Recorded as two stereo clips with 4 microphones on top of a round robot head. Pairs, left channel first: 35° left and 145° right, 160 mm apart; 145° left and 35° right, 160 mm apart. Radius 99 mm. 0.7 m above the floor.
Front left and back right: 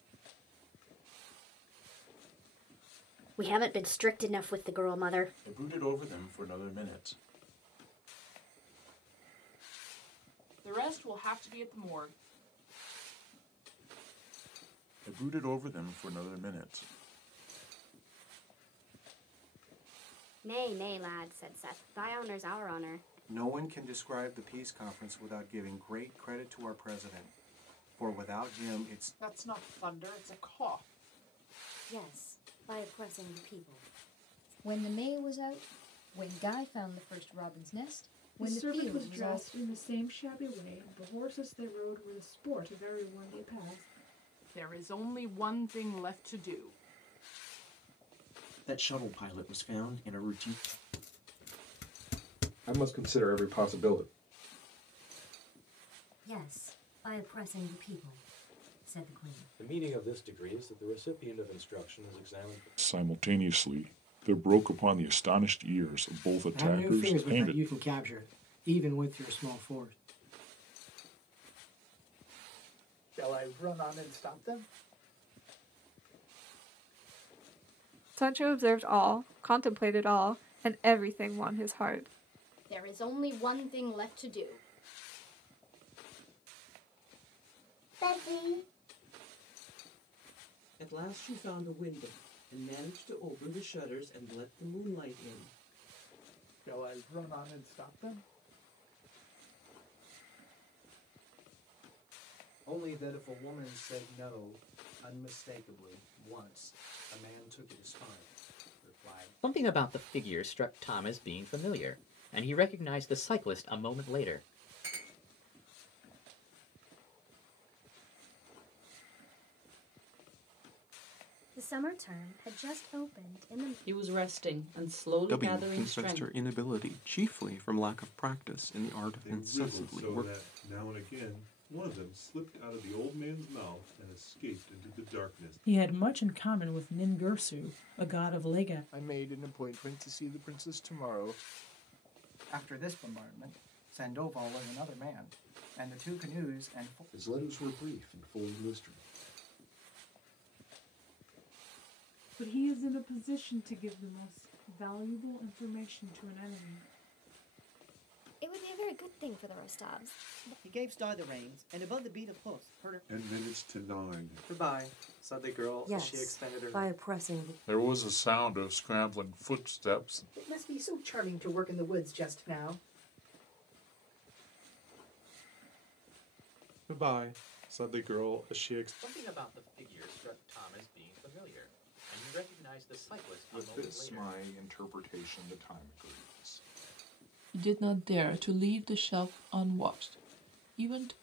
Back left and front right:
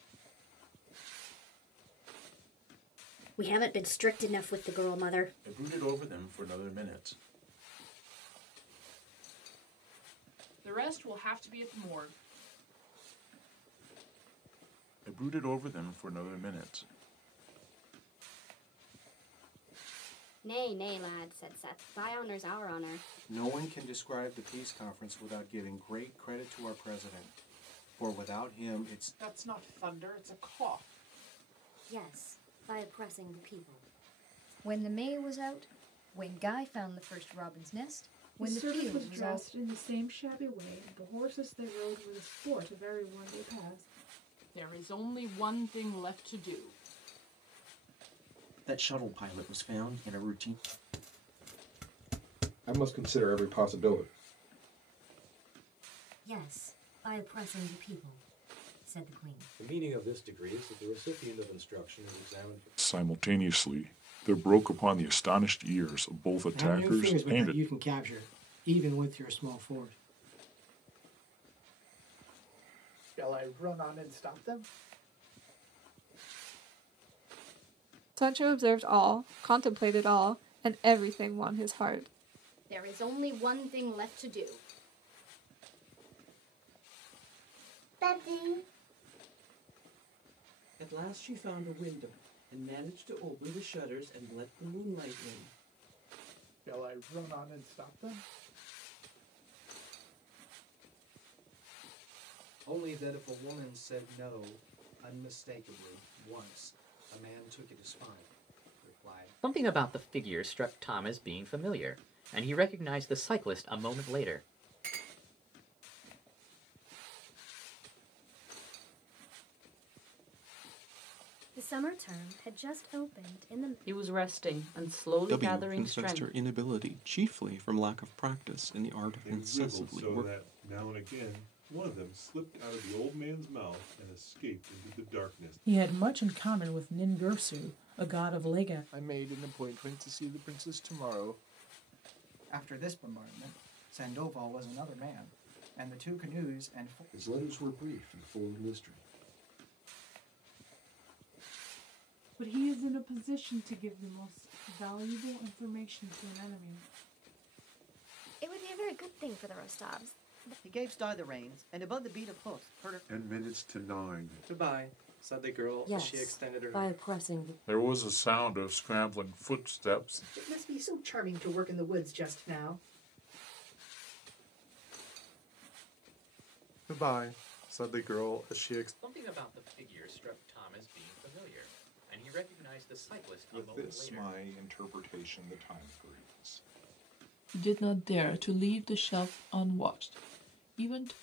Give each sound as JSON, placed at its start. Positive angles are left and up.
{"t": 3.4, "sound": "a woman speaking", "azimuth_deg": 135, "distance_m": 0.6}
{"t": 5.5, "sound": "a man speaking", "azimuth_deg": -20, "distance_m": 1.8}
{"t": 10.6, "sound": "a woman speaking", "azimuth_deg": -25, "distance_m": 3.0}
{"t": 15.1, "sound": "a man speaking", "azimuth_deg": -105, "distance_m": 0.7}
{"t": 20.4, "sound": "a woman speaking", "azimuth_deg": 155, "distance_m": 0.9}
{"t": 23.3, "sound": "a man speaking", "azimuth_deg": 150, "distance_m": 1.1}
{"t": 29.2, "sound": "a woman speaking", "azimuth_deg": -15, "distance_m": 2.5}
{"t": 31.9, "sound": "a woman speaking", "azimuth_deg": -20, "distance_m": 1.3}
{"t": 34.6, "sound": "a woman speaking", "azimuth_deg": 60, "distance_m": 1.0}
{"t": 38.4, "sound": "a woman speaking", "azimuth_deg": -10, "distance_m": 2.0}
{"t": 44.5, "sound": "a woman speaking", "azimuth_deg": 105, "distance_m": 1.0}
{"t": 48.7, "sound": "a man speaking", "azimuth_deg": 5, "distance_m": 1.5}
{"t": 50.6, "sound": "tape being pulled", "azimuth_deg": 50, "distance_m": 0.6}
{"t": 52.7, "sound": "a man speaking", "azimuth_deg": -30, "distance_m": 1.1}
{"t": 56.2, "sound": "a woman speaking", "azimuth_deg": -35, "distance_m": 4.0}
{"t": 59.6, "sound": "a man speaking", "azimuth_deg": -10, "distance_m": 3.0}
{"t": 62.8, "sound": "a man speaking", "azimuth_deg": -125, "distance_m": 0.6}
{"t": 66.5, "sound": "a man speaking", "azimuth_deg": -70, "distance_m": 1.5}
{"t": 73.2, "sound": "a man speaking", "azimuth_deg": -30, "distance_m": 2.5}
{"t": 78.2, "sound": "a woman speaking", "azimuth_deg": -70, "distance_m": 0.5}
{"t": 82.7, "sound": "a woman speaking", "azimuth_deg": -20, "distance_m": 1.5}
{"t": 88.0, "sound": "a child speaking", "azimuth_deg": -25, "distance_m": 1.2}
{"t": 90.8, "sound": "a woman speaking", "azimuth_deg": -5, "distance_m": 2.5}
{"t": 96.7, "sound": "a man speaking", "azimuth_deg": -5, "distance_m": 1.2}
{"t": 102.7, "sound": "a man speaking", "azimuth_deg": -15, "distance_m": 2.5}
{"t": 109.4, "sound": "a man speaking", "azimuth_deg": 50, "distance_m": 0.6}
{"t": 114.8, "sound": "a clink", "azimuth_deg": -70, "distance_m": 1.3}
{"t": 121.6, "sound": "a woman speaking", "azimuth_deg": -95, "distance_m": 1.0}
{"t": 123.9, "sound": "a woman speaking", "azimuth_deg": -115, "distance_m": 1.2}
{"t": 125.3, "sound": "a man speaking", "azimuth_deg": -40, "distance_m": 0.6}
{"t": 129.2, "sound": "a man speaking", "azimuth_deg": -10, "distance_m": 2.0}
{"t": 135.7, "sound": "a woman speaking", "azimuth_deg": 15, "distance_m": 1.0}
{"t": 138.9, "sound": "a man speaking", "azimuth_deg": -5, "distance_m": 0.5}
{"t": 142.5, "sound": "a man speaking", "azimuth_deg": -65, "distance_m": 1.5}
{"t": 147.1, "sound": "a man speaking", "azimuth_deg": -55, "distance_m": 1.5}
{"t": 152.4, "sound": "a woman speaking", "azimuth_deg": 5, "distance_m": 1.5}
{"t": 158.4, "sound": "a woman speaking", "azimuth_deg": 65, "distance_m": 0.7}
{"t": 160.6, "sound": "a man speaking", "azimuth_deg": -120, "distance_m": 0.8}
{"t": 163.1, "sound": "a man speaking", "azimuth_deg": -115, "distance_m": 0.9}
{"t": 164.5, "sound": "a man speaking", "azimuth_deg": -35, "distance_m": 1.6}
{"t": 165.9, "sound": "a woman speaking", "azimuth_deg": 160, "distance_m": 0.9}
{"t": 167.7, "sound": "a man speaking", "azimuth_deg": 85, "distance_m": 0.7}
{"t": 170.4, "sound": "a man speaking", "azimuth_deg": -30, "distance_m": 2.0}
{"t": 176.9, "sound": "a man speaking", "azimuth_deg": -150, "distance_m": 0.8}
{"t": 179.0, "sound": "a man speaking", "azimuth_deg": -30, "distance_m": 2.5}
{"t": 183.5, "sound": "a man speaking", "azimuth_deg": -30, "distance_m": 1.3}
{"t": 187.5, "sound": "a woman speaking", "azimuth_deg": 175, "distance_m": 0.9}